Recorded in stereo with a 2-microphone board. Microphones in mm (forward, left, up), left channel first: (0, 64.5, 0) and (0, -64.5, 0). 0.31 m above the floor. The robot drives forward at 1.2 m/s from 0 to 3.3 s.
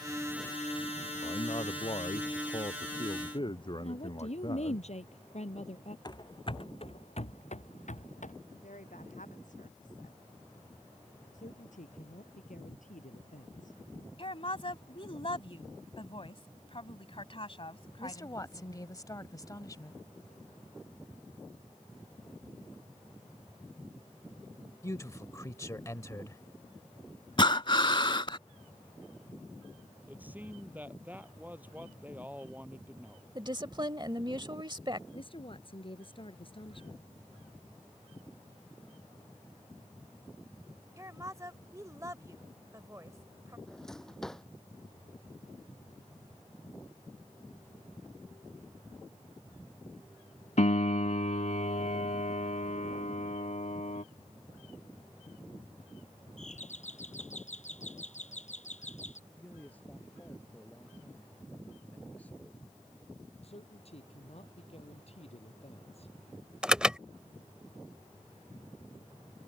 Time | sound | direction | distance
1.2 | a man speaking | 45° left (ahead or behind) | ?
3.8 | a woman speaking | 55° left (ahead or behind) | ?
6.0 | running footsteps | 35° left (ahead or behind) | ?
8.5 | a woman speaking | 75° left (ahead or behind) | ?
11.3 | a man speaking | 80° left | ?
14.2 | a woman speaking | 45° left (ahead or behind) | ?
18.0 | a woman speaking | 30° left (ahead or behind) | ?
24.8 | a man speaking | 25° left (ahead or behind) | ?
27.4 | breathing | 40° left (ahead or behind) | ?
30.1 | a man speaking | 15° right (ahead or behind) | ?
33.4 | a woman speaking | 35° right (ahead or behind) | ?
35.1 | a woman speaking | 45° left (ahead or behind) | ?
41.0 | a woman speaking | 25° right (ahead or behind) | ?
43.7 | a drawer | 5° left (ahead or behind) | ?
50.6 | a piano | 65° left (ahead or behind) | ?
56.4 | a doorbell | 65° left (ahead or behind) | ?
59.3 | a man speaking | 10° left (ahead or behind) | ?
63.4 | a man speaking | 50° left (ahead or behind) | ?
66.6 | an alarm | 5° right (ahead or behind) | ?